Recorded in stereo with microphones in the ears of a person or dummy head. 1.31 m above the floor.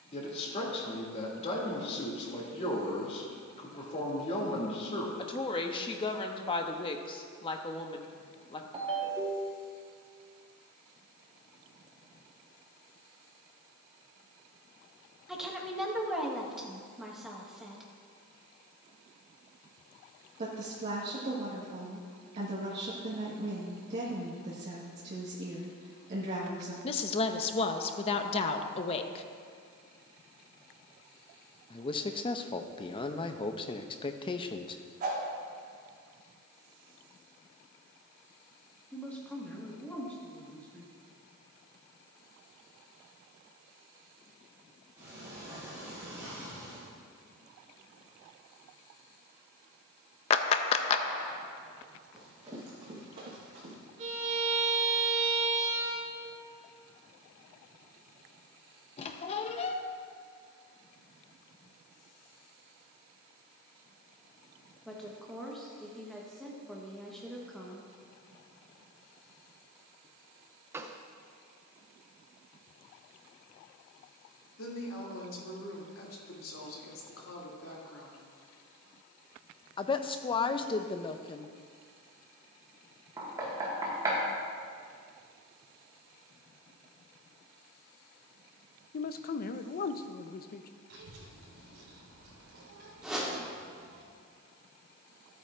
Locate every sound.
0.1 s a man speaking: 40° left (ahead or behind), 2.5 m
5.2 s a woman speaking: 25° left (ahead or behind), 0.7 m
8.7 s a ringtone: 25° right (ahead or behind), 1.1 m
15.3 s a woman speaking: centre (ahead or behind), 1.3 m
20.4 s a woman speaking: 40° right (ahead or behind), 1.4 m
26.8 s a woman speaking: 35° left (ahead or behind), 0.7 m
31.7 s a man speaking: 25° left (ahead or behind), 0.5 m
35.0 s a whoosh: 50° right (ahead or behind), 3.5 m
38.9 s a man speaking: 5° left (ahead or behind), 1.6 m
45.0 s a sliding door: 20° right (ahead or behind), 3 m
50.3 s a clap: 35° left (ahead or behind), 0.6 m
52.1 s running footsteps: 5° right (ahead or behind), 3 m; by 53.8 s 50° right (ahead or behind), 3.5 m
54.0 s a violin: 40° right (ahead or behind), 1.4 m
59.0 s a squeak: 40° left (ahead or behind), 0.7 m
64.8 s a woman speaking: centre (ahead or behind), 1.0 m
70.7 s a gunshot: 15° right (ahead or behind), 0.6 m
74.6 s a woman speaking: 85° left, 2.5 m
79.8 s a woman speaking: 25° left (ahead or behind), 0.5 m
83.2 s knocking: 20° right (ahead or behind), 1.6 m
88.9 s a man speaking: 45° left (ahead or behind), 0.5 m
90.9 s a child speaking: 70° right (ahead or behind), 4 m
93.0 s a whoosh: 5° right (ahead or behind), 1.5 m